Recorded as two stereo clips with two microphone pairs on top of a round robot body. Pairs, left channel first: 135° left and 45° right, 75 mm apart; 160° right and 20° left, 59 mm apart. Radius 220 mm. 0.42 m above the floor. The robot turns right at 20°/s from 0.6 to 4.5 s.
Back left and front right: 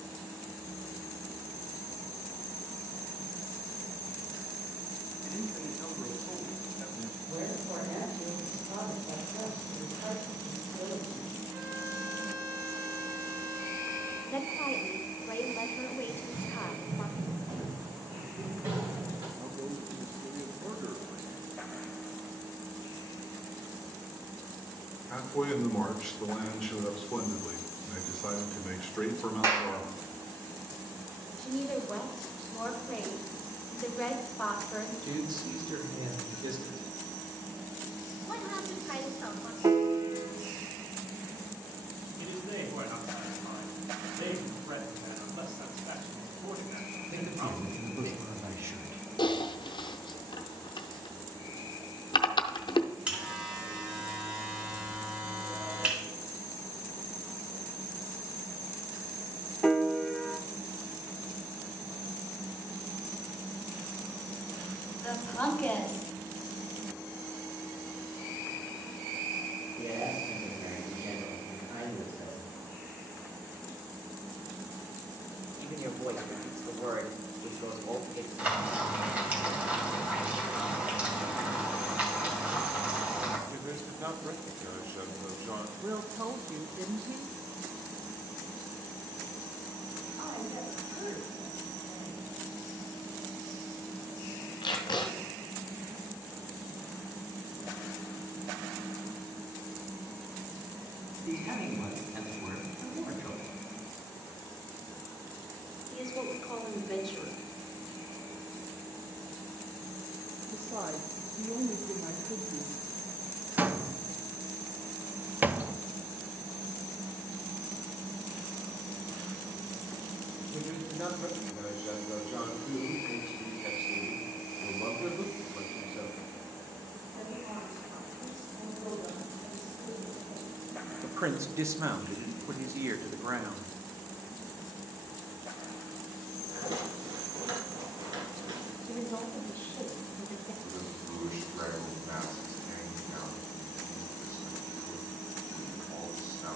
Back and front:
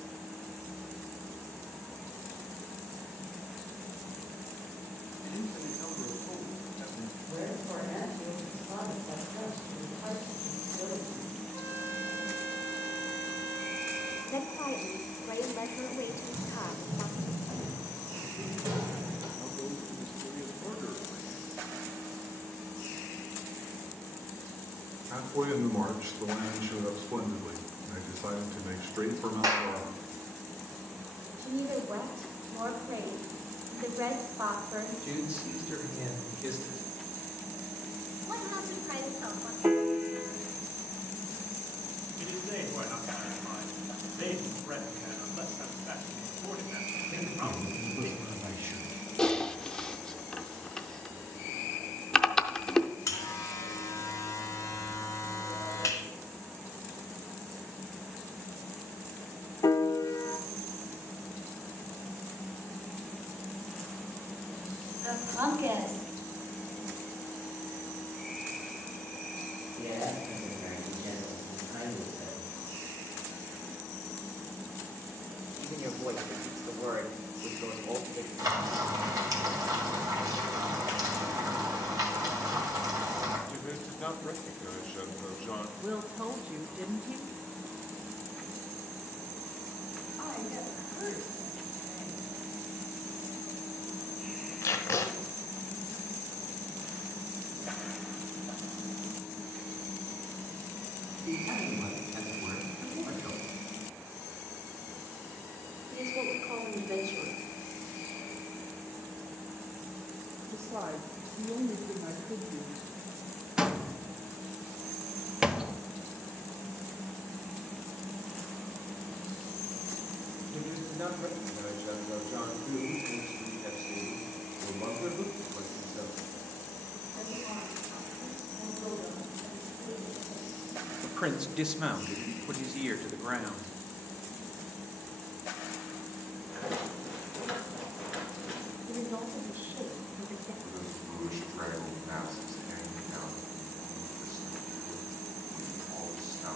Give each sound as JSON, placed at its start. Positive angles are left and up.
{"t": 5.2, "sound": "a man speaking", "azimuth_deg": -170, "distance_m": 1.7}
{"t": 7.2, "sound": "a woman speaking", "azimuth_deg": -40, "distance_m": 3.5}
{"t": 11.5, "sound": "a violin", "azimuth_deg": -30, "distance_m": 3.0}
{"t": 14.3, "sound": "a woman speaking", "azimuth_deg": -170, "distance_m": 1.2}
{"t": 16.1, "sound": "running footsteps", "azimuth_deg": 30, "distance_m": 1.0}
{"t": 19.4, "sound": "a man speaking", "azimuth_deg": -75, "distance_m": 1.0}
{"t": 25.1, "sound": "a man speaking", "azimuth_deg": 50, "distance_m": 2.0}
{"t": 29.4, "sound": "a clap", "azimuth_deg": 0, "distance_m": 3.5}
{"t": 31.4, "sound": "a woman speaking", "azimuth_deg": 50, "distance_m": 3.0}
{"t": 35.0, "sound": "a man speaking", "azimuth_deg": -55, "distance_m": 2.5}
{"t": 38.3, "sound": "a woman speaking", "azimuth_deg": 35, "distance_m": 2.0}
{"t": 39.6, "sound": "a piano", "azimuth_deg": -20, "distance_m": 1.6}
{"t": 42.2, "sound": "a man speaking", "azimuth_deg": -35, "distance_m": 4.0}
{"t": 47.1, "sound": "a man speaking", "azimuth_deg": -10, "distance_m": 2.0}
{"t": 49.2, "sound": "typing on a keyboard", "azimuth_deg": 120, "distance_m": 0.6}
{"t": 53.1, "sound": "a buzzer", "azimuth_deg": -120, "distance_m": 1.9}
{"t": 59.6, "sound": "a piano", "azimuth_deg": -135, "distance_m": 0.6}
{"t": 64.9, "sound": "a woman speaking", "azimuth_deg": 60, "distance_m": 2.5}
{"t": 69.8, "sound": "a man speaking", "azimuth_deg": -15, "distance_m": 4.0}
{"t": 75.6, "sound": "a man speaking", "azimuth_deg": 5, "distance_m": 3.0}
{"t": 78.4, "sound": "frying", "azimuth_deg": 25, "distance_m": 2.5}
{"t": 83.5, "sound": "a man speaking", "azimuth_deg": -90, "distance_m": 1.5}
{"t": 85.8, "sound": "a woman speaking", "azimuth_deg": -40, "distance_m": 0.8}
{"t": 90.2, "sound": "a woman speaking", "azimuth_deg": -65, "distance_m": 4.5}
{"t": 94.6, "sound": "tape being pulled", "azimuth_deg": 160, "distance_m": 0.7}
{"t": 101.2, "sound": "a man speaking", "azimuth_deg": 15, "distance_m": 4.0}
{"t": 105.9, "sound": "a woman speaking", "azimuth_deg": 50, "distance_m": 2.0}
{"t": 110.5, "sound": "a woman speaking", "azimuth_deg": 0, "distance_m": 1.2}
{"t": 113.6, "sound": "a door slam", "azimuth_deg": -45, "distance_m": 0.8}
{"t": 120.5, "sound": "a man speaking", "azimuth_deg": 15, "distance_m": 1.9}
{"t": 127.2, "sound": "a woman speaking", "azimuth_deg": -40, "distance_m": 4.0}
{"t": 131.0, "sound": "a man speaking", "azimuth_deg": -55, "distance_m": 1.2}
{"t": 136.5, "sound": "a rattle", "azimuth_deg": -65, "distance_m": 3.0}
{"t": 138.9, "sound": "a woman speaking", "azimuth_deg": 70, "distance_m": 2.0}
{"t": 140.6, "sound": "a man speaking", "azimuth_deg": -10, "distance_m": 3.5}